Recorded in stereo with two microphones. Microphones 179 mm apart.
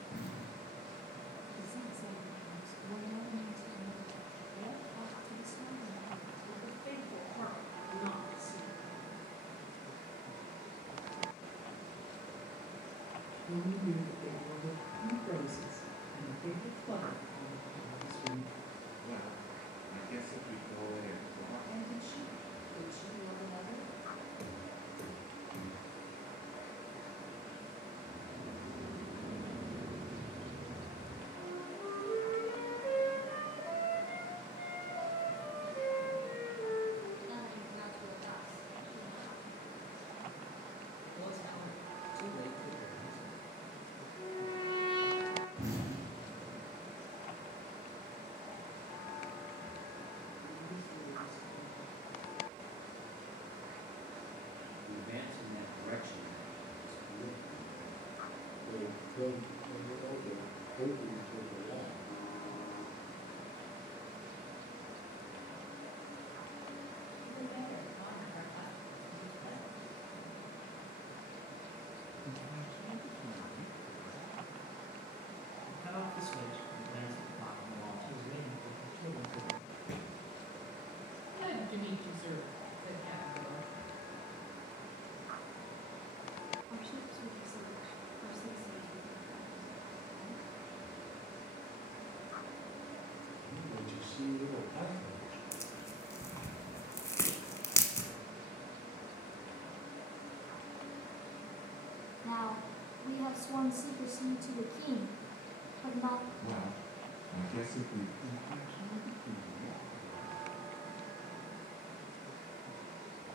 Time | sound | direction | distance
0.1 | an explosion | 65° left (ahead or behind) | 1.2 m
1.6 | a woman speaking | 15° right (ahead or behind) | 1.3 m
6.5 | a woman speaking | 70° left (ahead or behind) | 3 m
13.3 | a woman speaking | 15° left (ahead or behind) | 2.5 m
19.0 | a man speaking | 50° left (ahead or behind) | 3 m
21.7 | a woman speaking | 15° left (ahead or behind) | 3 m
24.4 | knocking | 70° right (ahead or behind) | 2.5 m
28.1 | a sliding door | 30° right (ahead or behind) | 0.9 m
31.4 | a flute | 30° left (ahead or behind) | 2.5 m
37.3 | a woman speaking | 50° right (ahead or behind) | 1.7 m
41.0 | a man speaking | 15° left (ahead or behind) | 3.5 m
44.2 | a trumpet | 30° left (ahead or behind) | 0.9 m
45.6 | an explosion | 20° right (ahead or behind) | 3 m
50.4 | a man speaking | 55° left (ahead or behind) | 3.5 m
54.9 | a man speaking | 50° right (ahead or behind) | 3 m
57.1 | a man speaking | 30° left (ahead or behind) | 4 m
62.0 | typing on a keyboard | 35° left (ahead or behind) | 4.5 m
67.2 | a woman speaking | 70° left (ahead or behind) | 3.5 m
72.2 | a man speaking | 10° right (ahead or behind) | 1.2 m
75.7 | a man speaking | 5° left (ahead or behind) | 1.3 m
78.0 | a man speaking | 45° right (ahead or behind) | 2 m
79.9 | a thud | 85° left | 3.5 m
81.3 | a woman speaking | 45° right (ahead or behind) | 2.5 m
86.7 | a woman speaking | 5° right (ahead or behind) | 1.5 m
93.4 | a man speaking | 50° right (ahead or behind) | 3.5 m
95.5 | tearing paper | 15° left (ahead or behind) | 1.0 m
102.2 | a woman speaking | 15° left (ahead or behind) | 1.3 m
106.4 | a man speaking | 45° left (ahead or behind) | 4.5 m
108.2 | a man speaking | 45° right (ahead or behind) | 1.9 m